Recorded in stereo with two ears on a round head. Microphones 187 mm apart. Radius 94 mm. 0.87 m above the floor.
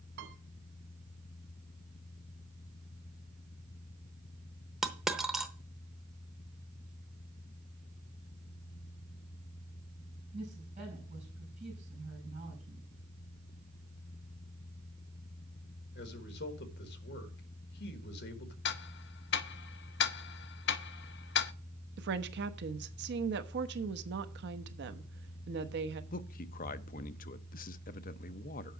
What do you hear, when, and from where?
0.2 s a piano: 65° right (ahead or behind), 1.8 m
4.8 s a dropped coin: 5° right (ahead or behind), 0.8 m
10.3 s a woman speaking: 35° right (ahead or behind), 5 m
15.9 s a man speaking: 55° left (ahead or behind), 1.4 m
18.6 s ticking: 55° left (ahead or behind), 0.5 m
22.0 s a woman speaking: 55° right (ahead or behind), 0.9 m
26.1 s a man speaking: 40° left (ahead or behind), 0.5 m